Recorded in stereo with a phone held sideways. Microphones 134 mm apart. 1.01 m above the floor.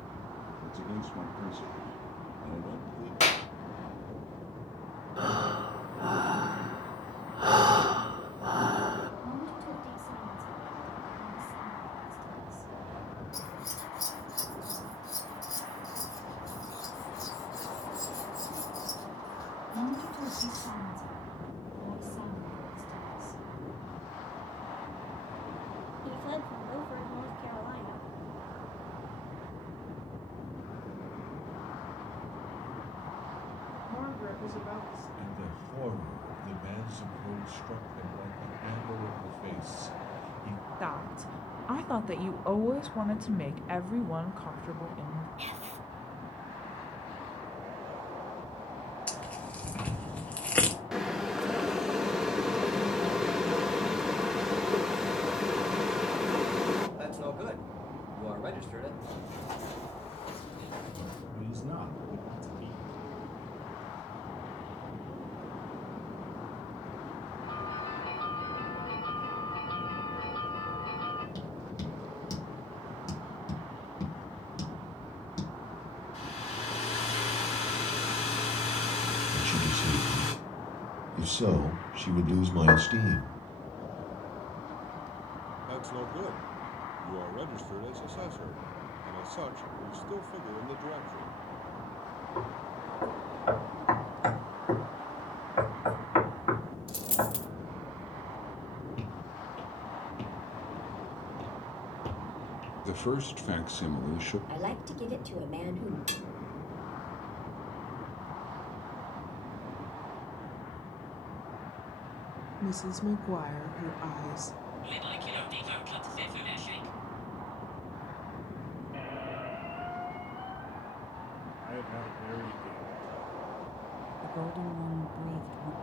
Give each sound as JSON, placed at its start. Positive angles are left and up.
{"t": 0.6, "sound": "a man speaking", "side_deg": -35, "distance_m": 1.0}
{"t": 3.2, "sound": "a clap", "side_deg": 65, "distance_m": 1.9}
{"t": 5.2, "sound": "breathing", "side_deg": -35, "distance_m": 0.8}
{"t": 9.2, "sound": "a woman speaking", "side_deg": 55, "distance_m": 4.5}
{"t": 13.3, "sound": "scissors", "side_deg": 30, "distance_m": 2.5}
{"t": 19.7, "sound": "a woman speaking", "side_deg": 50, "distance_m": 4.5}
{"t": 26.0, "sound": "a woman speaking", "side_deg": 45, "distance_m": 1.7}
{"t": 33.9, "sound": "a woman speaking", "side_deg": 20, "distance_m": 2.0}
{"t": 35.2, "sound": "a man speaking", "side_deg": -70, "distance_m": 1.5}
{"t": 40.8, "sound": "a woman speaking", "side_deg": -10, "distance_m": 0.5}
{"t": 45.4, "sound": "whispering", "side_deg": -60, "distance_m": 0.6}
{"t": 49.1, "sound": "tearing paper", "side_deg": 10, "distance_m": 1.3}
{"t": 50.9, "sound": "boiling", "side_deg": -5, "distance_m": 0.8}
{"t": 57.0, "sound": "a man speaking", "side_deg": -10, "distance_m": 2.0}
{"t": 59.0, "sound": "running footsteps", "side_deg": 65, "distance_m": 4.0}
{"t": 61.3, "sound": "a man speaking", "side_deg": -55, "distance_m": 1.6}
{"t": 67.4, "sound": "a bell", "side_deg": 45, "distance_m": 3.0}
{"t": 71.3, "sound": "tapping", "side_deg": 30, "distance_m": 2.5}
{"t": 76.1, "sound": "a hair dryer", "side_deg": 55, "distance_m": 4.5}
{"t": 79.3, "sound": "a man speaking", "side_deg": -70, "distance_m": 1.6}
{"t": 82.7, "sound": "a piano", "side_deg": 40, "distance_m": 0.8}
{"t": 85.7, "sound": "a man speaking", "side_deg": -50, "distance_m": 0.6}
{"t": 92.3, "sound": "knocking", "side_deg": 55, "distance_m": 2.5}
{"t": 96.9, "sound": "a dropped coin", "side_deg": -45, "distance_m": 1.2}
{"t": 99.0, "sound": "footsteps", "side_deg": 60, "distance_m": 4.0}
{"t": 102.8, "sound": "a man speaking", "side_deg": 65, "distance_m": 0.8}
{"t": 104.5, "sound": "a woman speaking", "side_deg": -75, "distance_m": 1.6}
{"t": 106.1, "sound": "dishes clattering", "side_deg": -70, "distance_m": 0.7}
{"t": 112.6, "sound": "a woman speaking", "side_deg": 25, "distance_m": 0.6}
{"t": 114.8, "sound": "whispering", "side_deg": -60, "distance_m": 1.3}
{"t": 118.9, "sound": "a squeak", "side_deg": -15, "distance_m": 2.0}
{"t": 121.6, "sound": "a man speaking", "side_deg": 5, "distance_m": 1.1}
{"t": 124.2, "sound": "a woman speaking", "side_deg": -50, "distance_m": 0.5}